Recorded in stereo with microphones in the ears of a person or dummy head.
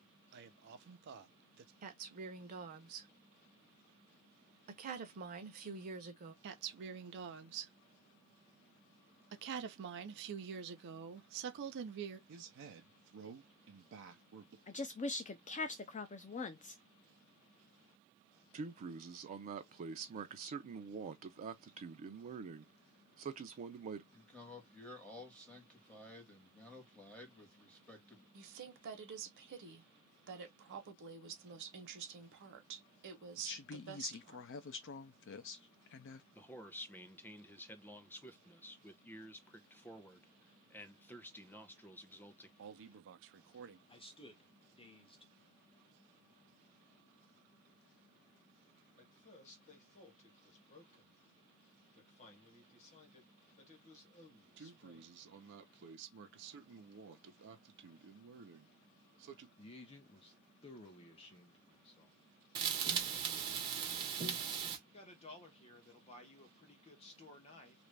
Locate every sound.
0.3 s a man speaking: 60° right (ahead or behind), 0.8 m
1.8 s a woman speaking: 45° right (ahead or behind), 0.8 m
6.4 s a woman speaking: 60° right (ahead or behind), 0.9 m
12.3 s a man speaking: 70° right (ahead or behind), 0.6 m
14.7 s a woman speaking: 35° left (ahead or behind), 0.5 m
18.5 s a man speaking: 40° right (ahead or behind), 0.5 m
24.1 s a man speaking: 5° left (ahead or behind), 1.8 m
28.3 s a woman speaking: 60° right (ahead or behind), 1.0 m
33.4 s a woman speaking: 60° left (ahead or behind), 0.5 m
36.3 s a man speaking: 10° left (ahead or behind), 0.7 m
42.6 s a man speaking: 65° right (ahead or behind), 0.7 m
43.9 s a man speaking: 25° left (ahead or behind), 0.8 m
49.0 s a man speaking: 40° left (ahead or behind), 1.7 m
54.6 s a man speaking: 65° right (ahead or behind), 0.8 m
59.6 s a man speaking: 30° left (ahead or behind), 0.6 m
62.5 s a thud: 25° right (ahead or behind), 1.3 m
64.9 s a man speaking: 35° left (ahead or behind), 1.3 m